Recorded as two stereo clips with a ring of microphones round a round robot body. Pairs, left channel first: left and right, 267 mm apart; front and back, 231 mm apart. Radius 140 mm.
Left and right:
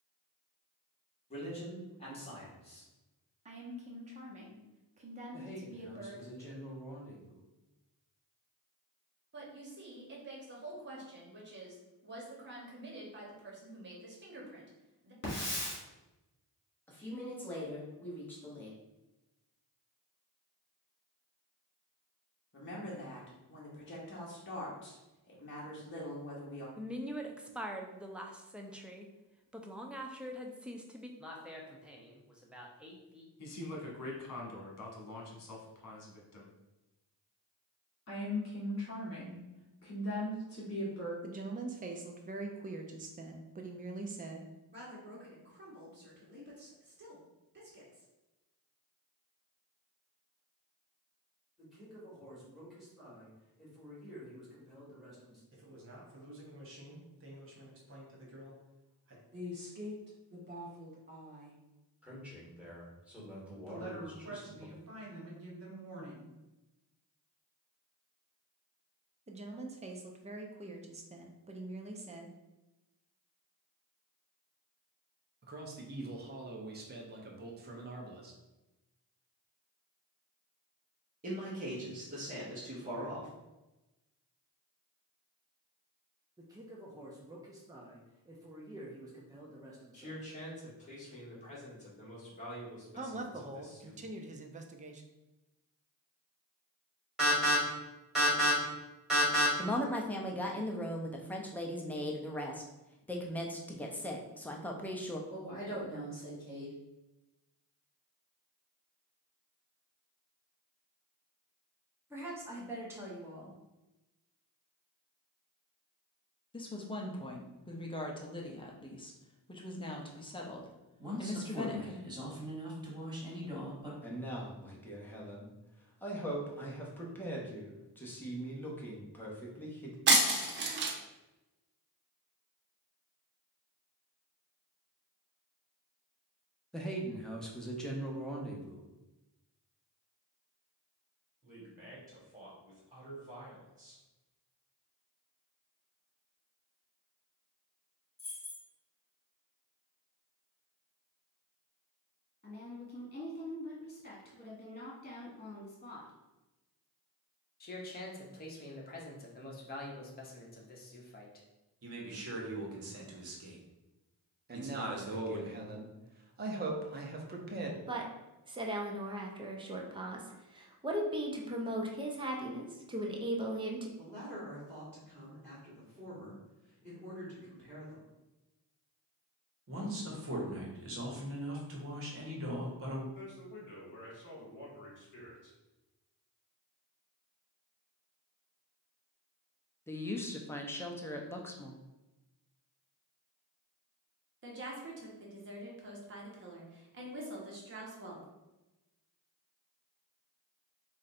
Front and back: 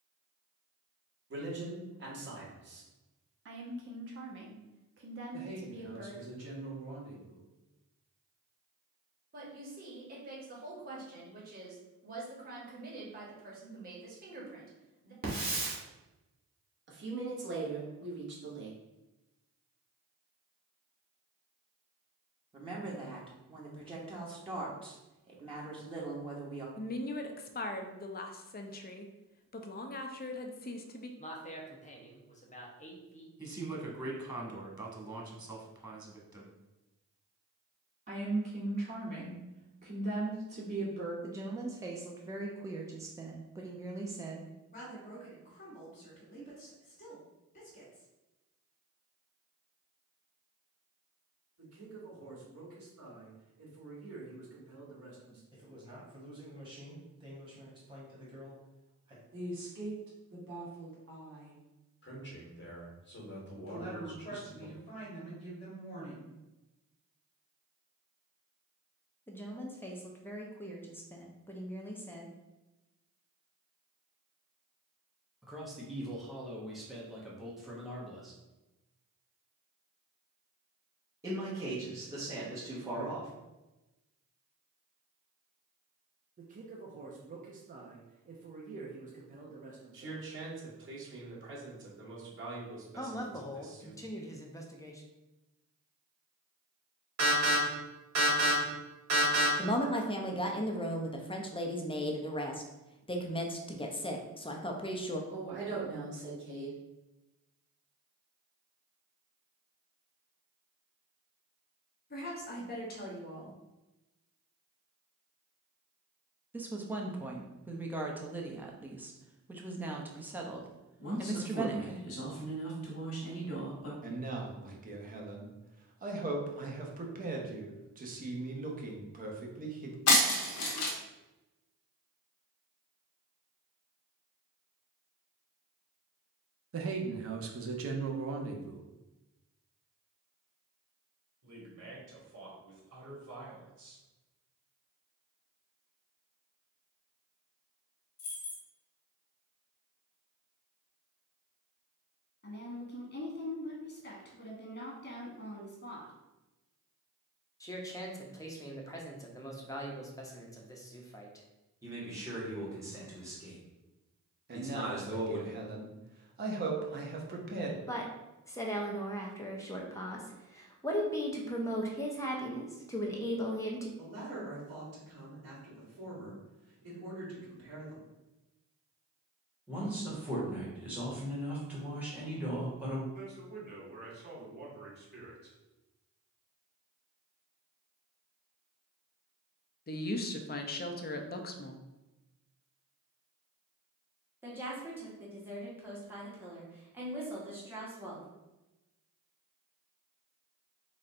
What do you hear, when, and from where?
1.3 s a man speaking: 155° left, 1.8 m
3.5 s a woman speaking: 150° right, 1.0 m
5.3 s a man speaking: 170° left, 2 m
9.3 s a woman speaking: 130° right, 1.3 m
15.2 s a hiss: 135° left, 2.5 m
16.9 s a woman speaking: 170° left, 1.5 m
22.5 s a woman speaking: 120° left, 1.0 m
26.8 s a woman speaking: 5° right, 0.5 m
31.2 s a man speaking: 10° right, 0.9 m
33.4 s a man speaking: 110° left, 1.3 m
38.1 s a woman speaking: 135° left, 2.5 m
41.2 s a woman speaking: 115° right, 0.5 m
44.7 s a woman speaking: 50° right, 1.6 m
51.6 s a man speaking: straight behind, 2 m
55.5 s a man speaking: 110° right, 1.5 m
59.3 s a woman speaking: 150° right, 1.6 m
62.0 s a man speaking: 5° right, 1.6 m
63.7 s a woman speaking: 65° right, 1.8 m
69.3 s a woman speaking: 70° right, 0.6 m
75.4 s a man speaking: 90° right, 0.8 m
81.2 s a man speaking: 115° right, 1.1 m
86.4 s a man speaking: 160° right, 0.7 m
89.9 s a man speaking: 150° left, 1.9 m
93.0 s a man speaking: 60° right, 0.5 m
97.2 s an alarm: straight behind, 2 m
99.6 s a woman speaking: 15° left, 0.6 m
105.3 s a woman speaking: 145° left, 1.8 m
112.1 s a woman speaking: 15° right, 1.1 m
116.5 s a woman speaking: 115° left, 0.7 m
121.0 s a man speaking: 15° right, 1.5 m
124.0 s a man speaking: 170° left, 1.0 m
130.1 s breaking glass: 35° right, 0.6 m
136.7 s a man speaking: straight behind, 0.8 m
141.4 s a man speaking: 165° right, 1.8 m
148.2 s keys jangling: 10° left, 1.1 m
152.4 s a woman speaking: 30° left, 1.4 m
157.6 s a man speaking: 65° left, 0.8 m
161.8 s a man speaking: 105° right, 1.2 m
164.5 s a man speaking: 140° right, 0.8 m
167.9 s a woman speaking: 55° right, 0.7 m
174.0 s a man speaking: 175° left, 2 m
179.7 s a man speaking: 100° right, 1.4 m
183.1 s a man speaking: 135° left, 2.5 m
189.9 s a woman speaking: 15° left, 0.6 m
194.4 s a woman speaking: 100° right, 1.2 m